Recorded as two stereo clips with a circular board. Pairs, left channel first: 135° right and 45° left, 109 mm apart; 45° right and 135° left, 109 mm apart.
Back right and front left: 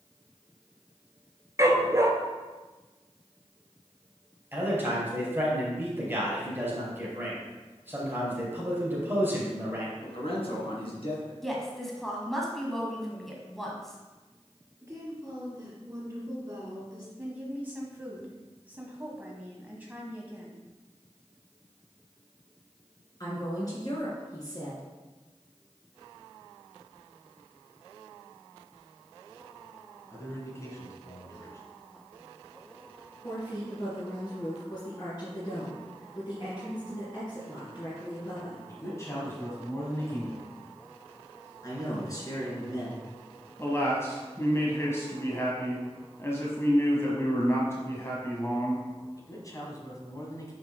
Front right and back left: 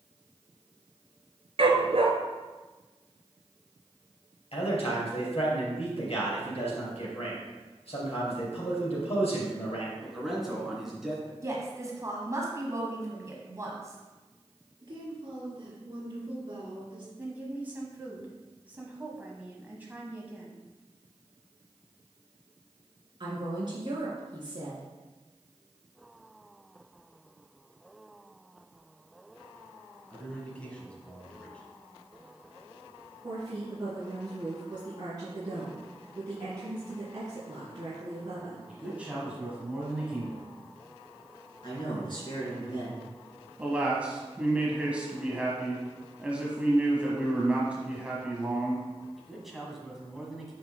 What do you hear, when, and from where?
1.6 s a dog barking: 105° left, 0.9 m
4.5 s a man speaking: 25° right, 3.5 m
10.0 s a man speaking: 140° right, 2.5 m
11.4 s a woman speaking: 140° left, 1.4 m
14.8 s a woman speaking: 110° left, 2 m
17.2 s a woman speaking: 90° left, 1.0 m
23.2 s a woman speaking: 175° left, 3 m
30.1 s a man speaking: 110° right, 1.8 m
33.2 s a woman speaking: straight behind, 3.5 m
38.7 s a man speaking: 160° right, 1.3 m
41.6 s a man speaking: 80° right, 3 m
43.6 s a man speaking: 160° right, 1.1 m
49.2 s a man speaking: 140° right, 1.7 m